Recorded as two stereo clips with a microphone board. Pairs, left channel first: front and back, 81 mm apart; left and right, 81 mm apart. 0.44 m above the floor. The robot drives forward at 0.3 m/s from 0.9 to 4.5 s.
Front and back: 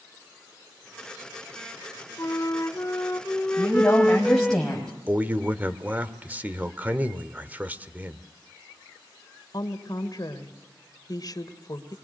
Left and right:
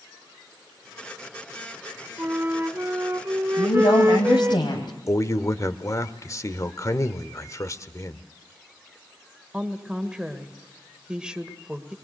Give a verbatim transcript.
You don't understand. Or you would have laughed to see how cunningly I thrust it in. On the contrary, he should forgive.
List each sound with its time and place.
2.2 s a flute: 30° right, 1.0 m; by 4.6 s 90° right, 0.8 m
3.6 s a woman speaking: 80° left, 3 m; by 4.9 s 85° left, 3 m
5.1 s a man speaking: 120° left, 1.0 m
9.5 s a woman speaking: 10° right, 1.9 m